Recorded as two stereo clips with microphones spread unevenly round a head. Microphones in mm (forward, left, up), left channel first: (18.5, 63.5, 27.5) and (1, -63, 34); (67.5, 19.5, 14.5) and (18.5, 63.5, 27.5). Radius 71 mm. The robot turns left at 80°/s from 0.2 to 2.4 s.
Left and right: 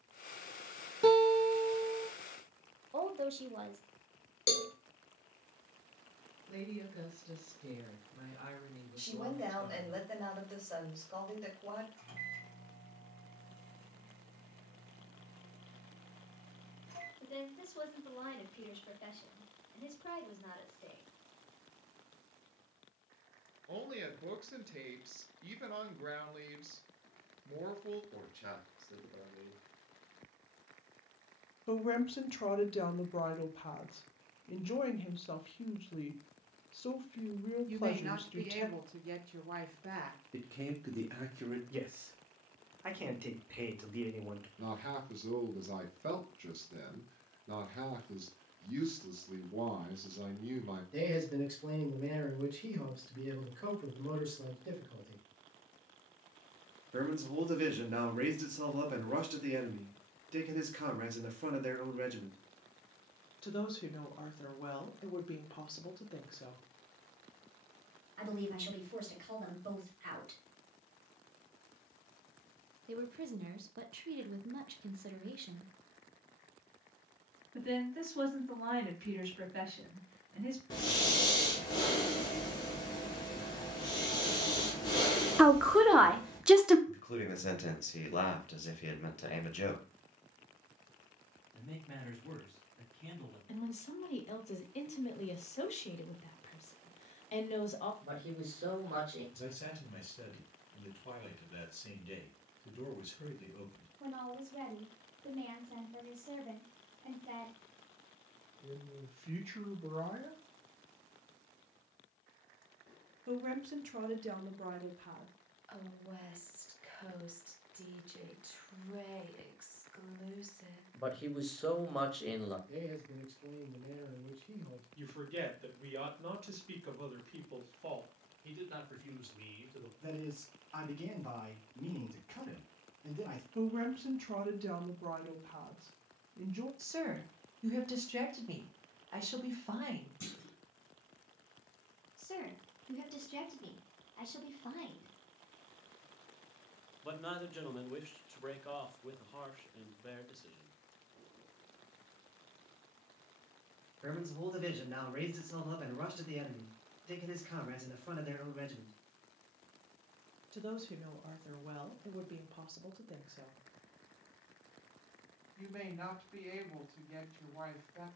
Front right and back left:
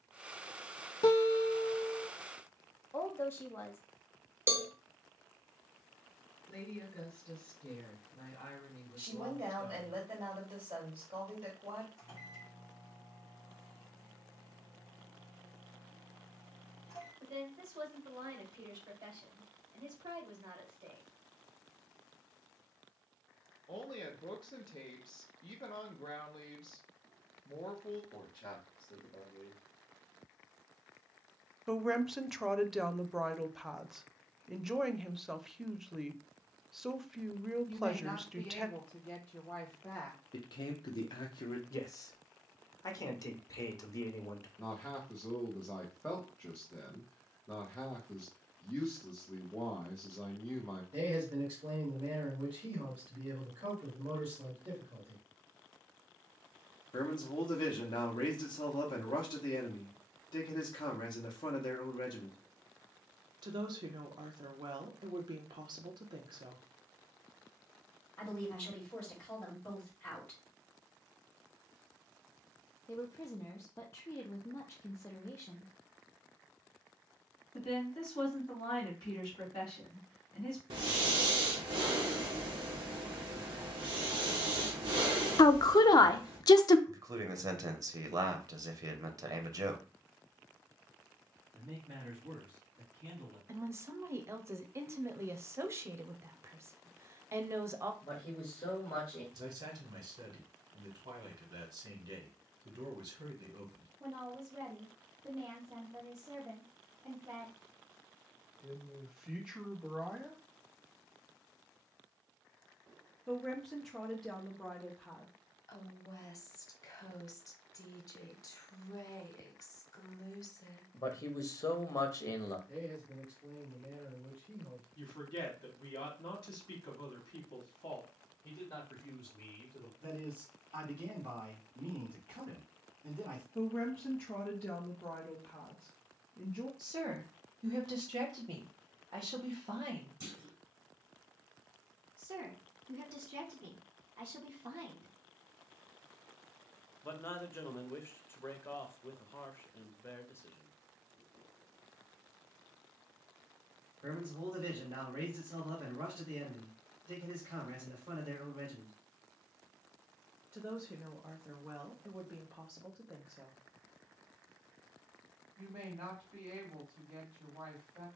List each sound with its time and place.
1.0 s a guitar: 50° right, 0.7 m; by 2.1 s 135° right, 0.7 m
2.9 s a woman speaking: 75° right, 0.6 m
4.5 s a cowbell: 90° left, 0.7 m
6.5 s a woman speaking: 90° right, 1.8 m
9.0 s a woman speaking: 175° right, 1.9 m
12.0 s a microwave: 105° right, 1.3 m
17.2 s a woman speaking: 135° left, 1.4 m
23.7 s a woman speaking: 90° right, 0.7 m
28.1 s a man speaking: 85° right, 1.4 m
31.7 s a woman speaking: 45° left, 0.6 m
37.7 s a woman speaking: 110° right, 0.7 m
40.3 s a man speaking: 30° right, 0.5 m
41.7 s a man speaking: 20° right, 0.8 m
44.6 s a man speaking: 120° right, 0.9 m
50.9 s a man speaking: straight behind, 2.0 m
56.9 s a man speaking: 65° right, 0.9 m
63.4 s a woman speaking: 140° left, 0.7 m
68.2 s a woman speaking: 105° right, 1.6 m
72.9 s a woman speaking: 105° right, 0.6 m
77.5 s a woman speaking: 90° right, 1.8 m
80.7 s breathing: 140° left, 1.0 m
85.4 s a woman speaking: 15° right, 0.5 m
86.9 s a man speaking: 105° left, 0.8 m
91.5 s a man speaking: 175° left, 1.8 m
93.5 s a woman speaking: 85° left, 0.7 m
98.0 s a man speaking: 90° right, 1.5 m
99.3 s a man speaking: 125° left, 1.5 m
104.0 s a woman speaking: 155° right, 0.8 m
108.6 s a man speaking: 140° right, 1.5 m
113.3 s a woman speaking: 125° right, 0.7 m
115.7 s a woman speaking: 20° right, 1.2 m
120.9 s a man speaking: 5° right, 0.8 m
122.7 s a man speaking: 145° right, 1.4 m
125.0 s a woman speaking: 60° right, 1.3 m
128.4 s a man speaking: 95° right, 1.6 m
130.0 s a man speaking: 175° right, 2 m
133.6 s a woman speaking: 110° right, 1.0 m
136.8 s a woman speaking: 165° right, 0.9 m
140.2 s a clunk: 155° left, 1.6 m
142.2 s a woman speaking: 135° left, 0.8 m
147.0 s a man speaking: 5° right, 0.7 m
154.0 s a man speaking: straight behind, 1.8 m
160.5 s a woman speaking: 150° right, 0.7 m
165.6 s a woman speaking: 175° right, 1.9 m